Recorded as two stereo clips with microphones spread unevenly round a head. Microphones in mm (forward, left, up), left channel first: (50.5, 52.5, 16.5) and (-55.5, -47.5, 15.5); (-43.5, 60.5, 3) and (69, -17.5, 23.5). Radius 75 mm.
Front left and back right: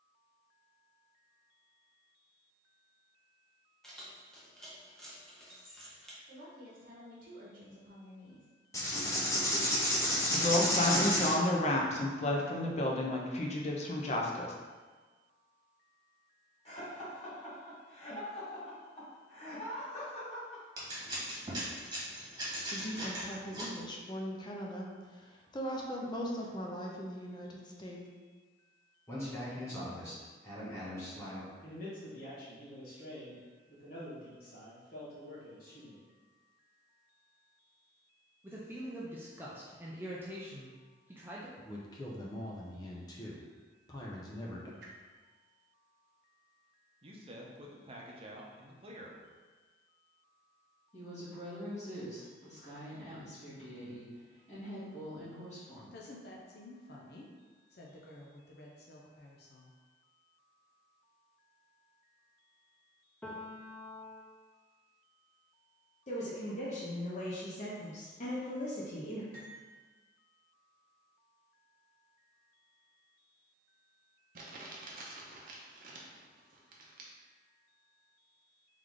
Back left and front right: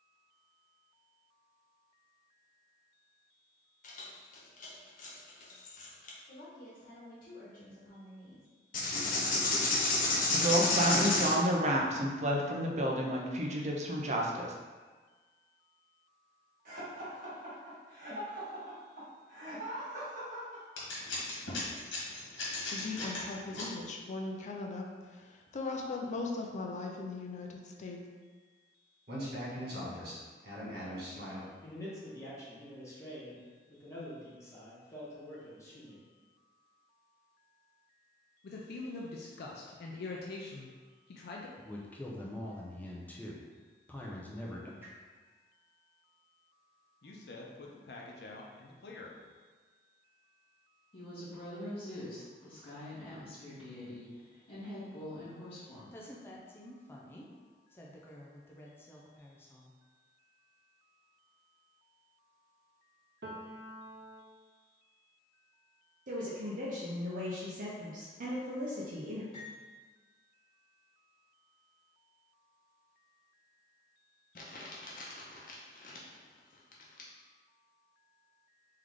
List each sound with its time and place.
3.8 s keys jangling: 130° left, 0.8 m
6.3 s a woman speaking: 170° right, 1.0 m
8.7 s writing: 115° left, 0.8 m
10.3 s a woman speaking: 5° right, 0.6 m
16.6 s laughter: 10° right, 1.8 m
20.8 s scissors: 155° left, 1.3 m
22.7 s a woman speaking: 105° left, 0.7 m
29.1 s a man speaking: 30° right, 1.8 m
31.6 s a man speaking: 75° left, 1.7 m
38.4 s a man speaking: 145° left, 0.5 m
41.6 s a man speaking: 60° left, 0.6 m
44.8 s a whoosh: 110° right, 0.8 m
47.0 s a man speaking: 165° left, 0.8 m
50.9 s a woman speaking: 90° left, 1.8 m
55.9 s a woman speaking: 70° left, 0.7 m
63.2 s a piano: 40° right, 0.6 m
66.1 s a woman speaking: 5° right, 0.8 m
69.3 s cutlery clinking: 145° right, 1.2 m
74.3 s crumpling: 170° right, 0.7 m